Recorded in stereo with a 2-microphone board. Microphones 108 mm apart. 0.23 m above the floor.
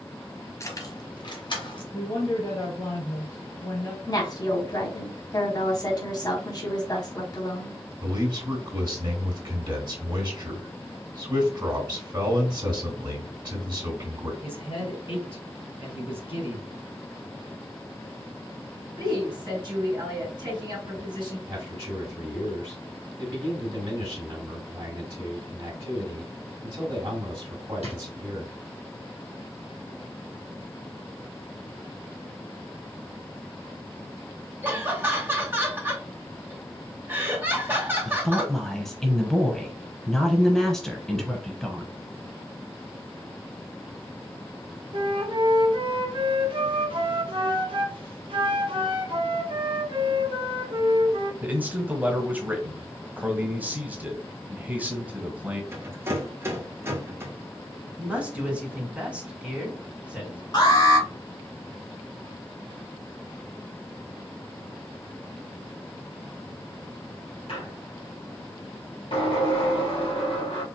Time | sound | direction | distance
0.6 | keys jangling | 25° left (ahead or behind) | 0.8 m
1.9 | a woman speaking | 40° left (ahead or behind) | 1.2 m
4.1 | a woman speaking | 40° left (ahead or behind) | 1.5 m
8.0 | a man speaking | 40° right (ahead or behind) | 2 m
14.4 | a man speaking | 55° left (ahead or behind) | 2.5 m
19.0 | a woman speaking | 35° right (ahead or behind) | 2.5 m
21.5 | a man speaking | 35° right (ahead or behind) | 1.6 m
27.8 | a drawer | 65° left (ahead or behind) | 2.5 m
34.6 | laughter | 20° right (ahead or behind) | 1.7 m
38.0 | a woman speaking | 5° left (ahead or behind) | 1.1 m
44.9 | a flute | 50° right (ahead or behind) | 0.8 m
51.4 | a man speaking | 15° right (ahead or behind) | 1.0 m
55.7 | a rattle | 25° right (ahead or behind) | 1.3 m
58.0 | a man speaking | 10° right (ahead or behind) | 2 m
60.5 | an alarm | 40° left (ahead or behind) | 3 m
67.5 | a squeak | 60° left (ahead or behind) | 2.5 m